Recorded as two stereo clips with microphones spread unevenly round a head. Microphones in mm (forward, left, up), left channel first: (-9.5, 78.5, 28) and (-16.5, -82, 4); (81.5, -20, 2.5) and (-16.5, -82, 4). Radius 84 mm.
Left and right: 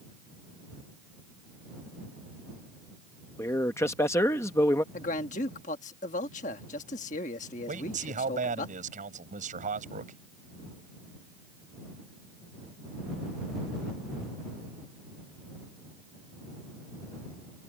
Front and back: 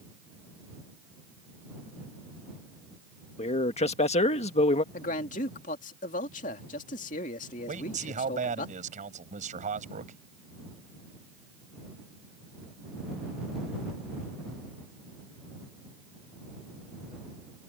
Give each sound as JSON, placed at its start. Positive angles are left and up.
{"t": 3.4, "sound": "a man speaking", "azimuth_deg": 10}
{"t": 4.9, "sound": "a man speaking", "azimuth_deg": 40}
{"t": 7.7, "sound": "a man speaking", "azimuth_deg": -135}